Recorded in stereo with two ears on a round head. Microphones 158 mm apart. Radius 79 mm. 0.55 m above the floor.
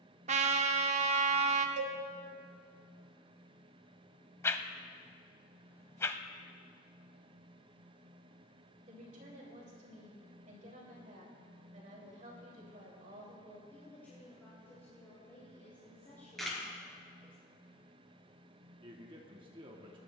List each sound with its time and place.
0.3 s a trumpet: 40° right (ahead or behind), 0.8 m
1.8 s a cowbell: 65° right (ahead or behind), 1.0 m
4.4 s a whoosh: 15° left (ahead or behind), 0.5 m
8.9 s a woman speaking: 45° right (ahead or behind), 3 m
13.7 s a woman speaking: 10° left (ahead or behind), 2.5 m
16.4 s a camera shutter: centre (ahead or behind), 3 m
18.8 s a man speaking: 30° right (ahead or behind), 1.2 m